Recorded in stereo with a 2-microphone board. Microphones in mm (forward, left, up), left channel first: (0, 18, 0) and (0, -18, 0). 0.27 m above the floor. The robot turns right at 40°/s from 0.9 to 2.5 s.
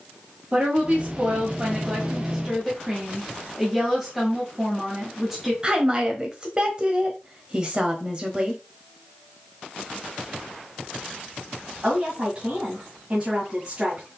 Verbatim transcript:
Butter will be spoiled by neglecting to stir the cream. A yellow scum will form on it, which gives... I might have expected it, he sobbed miserably. Oh, yes, I can, interrupted Striped.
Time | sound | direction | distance
0.5 | a woman speaking | 75° right | 1.8 m
5.6 | a woman speaking | 25° right (ahead or behind) | 1.0 m
11.8 | a woman speaking | 30° right (ahead or behind) | 1.8 m